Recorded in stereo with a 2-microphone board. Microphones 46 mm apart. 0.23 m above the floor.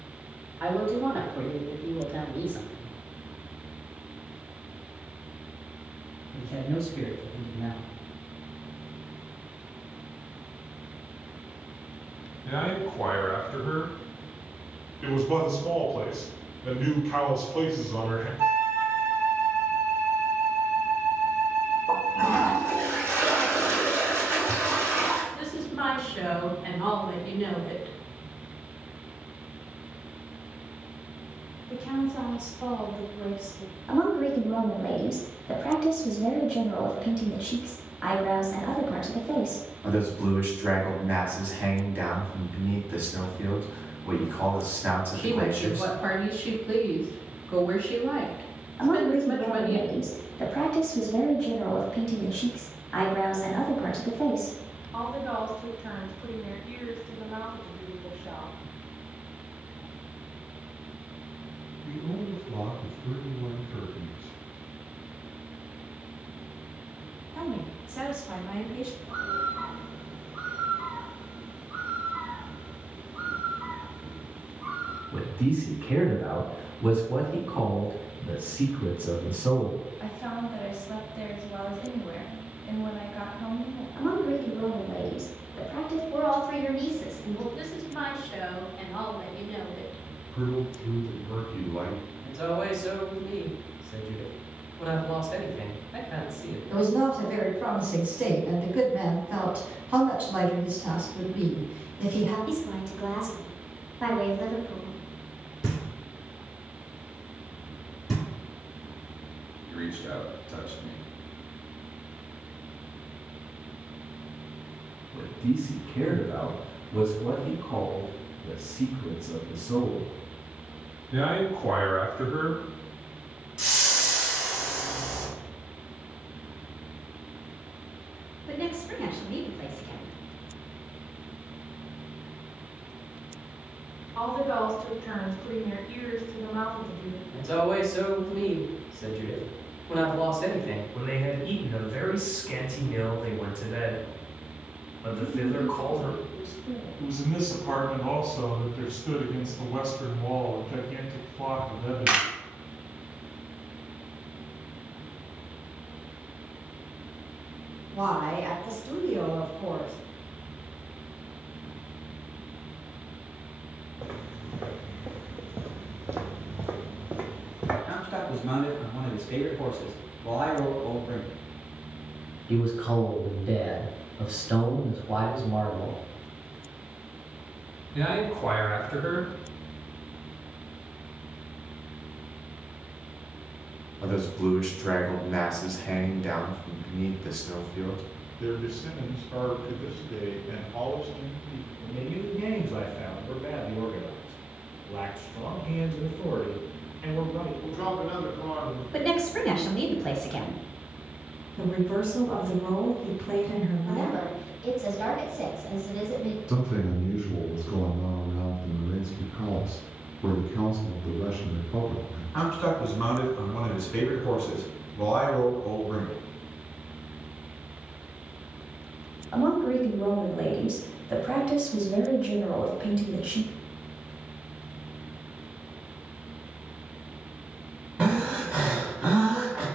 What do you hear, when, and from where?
0.6 s a woman speaking: 40° right (ahead or behind), 1.2 m
6.3 s a man speaking: 15° left (ahead or behind), 1.2 m
12.4 s a man speaking: 30° left (ahead or behind), 1.1 m
15.0 s a man speaking: 5° right (ahead or behind), 1.6 m
18.4 s a flute: 70° right (ahead or behind), 0.9 m
21.9 s a toilet flushing: 70° right (ahead or behind), 1.5 m
25.3 s a woman speaking: 5° left (ahead or behind), 1.8 m
31.7 s a woman speaking: 20° right (ahead or behind), 1.1 m
33.9 s a woman speaking: 10° right (ahead or behind), 1.2 m
39.8 s a man speaking: 40° right (ahead or behind), 1.4 m
45.1 s a woman speaking: 35° right (ahead or behind), 1.6 m
48.8 s a woman speaking: 15° left (ahead or behind), 1.7 m
54.9 s a woman speaking: 20° right (ahead or behind), 1.0 m
61.8 s a man speaking: 25° right (ahead or behind), 1.9 m
67.3 s a woman speaking: 20° right (ahead or behind), 1.4 m
69.0 s a bird: 30° right (ahead or behind), 0.6 m
75.1 s a man speaking: 35° right (ahead or behind), 1.4 m
80.0 s a woman speaking: 20° right (ahead or behind), 1.1 m
84.0 s a woman speaking: centre (ahead or behind), 1.9 m
86.1 s a woman speaking: 5° left (ahead or behind), 1.2 m
87.5 s a woman speaking: 5° right (ahead or behind), 1.3 m
90.3 s a man speaking: centre (ahead or behind), 1.9 m
92.2 s a woman speaking: 10° right (ahead or behind), 1.1 m
96.7 s a woman speaking: 30° right (ahead or behind), 1.4 m
102.5 s a woman speaking: 10° right (ahead or behind), 1.2 m
105.6 s knocking: centre (ahead or behind), 1.6 m
109.7 s a man speaking: 25° right (ahead or behind), 1.2 m
115.1 s a man speaking: 20° right (ahead or behind), 1.6 m
121.1 s a man speaking: 20° right (ahead or behind), 1.3 m
123.6 s a whoosh: 15° right (ahead or behind), 2.0 m
128.5 s a woman speaking: 35° right (ahead or behind), 1.4 m
134.2 s a woman speaking: 5° left (ahead or behind), 1.8 m
137.3 s a woman speaking: 5° left (ahead or behind), 1.5 m
140.9 s a man speaking: 20° right (ahead or behind), 1.5 m
145.1 s a woman speaking: 25° right (ahead or behind), 1.5 m
147.0 s a man speaking: 20° right (ahead or behind), 2.0 m
151.6 s a camera shutter: 20° right (ahead or behind), 0.8 m
157.9 s a woman speaking: 45° right (ahead or behind), 1.5 m
164.0 s footsteps: 35° right (ahead or behind), 1.3 m; by 167.8 s 25° right (ahead or behind), 0.9 m
167.9 s a man speaking: 25° right (ahead or behind), 1.6 m
172.5 s a man speaking: 20° right (ahead or behind), 0.9 m
177.9 s a man speaking: 5° left (ahead or behind), 1.2 m
184.0 s a man speaking: 10° left (ahead or behind), 1.0 m
188.4 s a man speaking: centre (ahead or behind), 1.8 m
191.8 s a man speaking: 25° right (ahead or behind), 1.7 m
197.6 s a man speaking: 15° right (ahead or behind), 1.5 m
198.9 s a woman speaking: 10° left (ahead or behind), 1.0 m
201.6 s a woman speaking: 20° right (ahead or behind), 2.0 m
203.8 s a woman speaking: 5° right (ahead or behind), 1.5 m
206.5 s a man speaking: 15° right (ahead or behind), 2.0 m
212.3 s a man speaking: 10° left (ahead or behind), 1.9 m
219.3 s a woman speaking: 20° right (ahead or behind), 1.0 m
228.0 s breathing: 20° right (ahead or behind), 1.9 m